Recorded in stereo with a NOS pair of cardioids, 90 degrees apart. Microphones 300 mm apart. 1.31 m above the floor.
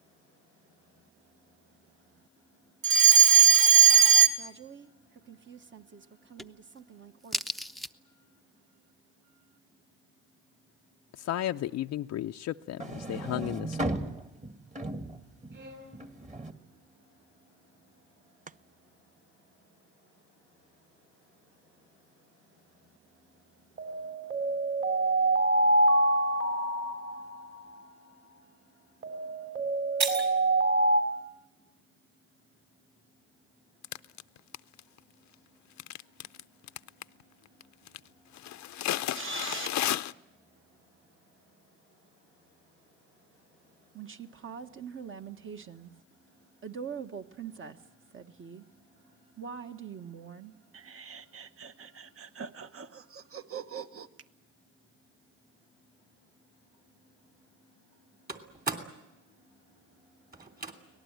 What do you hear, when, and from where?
2.8 s a fire alarm: 50° right, 2.5 m
4.4 s a woman speaking: 40° right, 1.5 m
6.4 s a crack: straight ahead, 0.7 m
11.1 s a man speaking: 65° left, 0.5 m
12.8 s a sliding door: 25° right, 1.8 m
15.5 s a violin: 40° right, 9.5 m
18.5 s chopping: 25° right, 0.6 m
23.8 s an alarm: 45° right, 5.5 m
30.0 s breaking glass: 65° right, 5 m
33.8 s a crack: 65° left, 0.7 m
39.1 s a camera shutter: 40° right, 1.5 m
44.0 s a woman speaking: 45° right, 1.7 m
50.7 s laughter: 45° right, 1.3 m
54.2 s a finger snap: 50° right, 1.0 m
58.3 s a door slam: 30° right, 3 m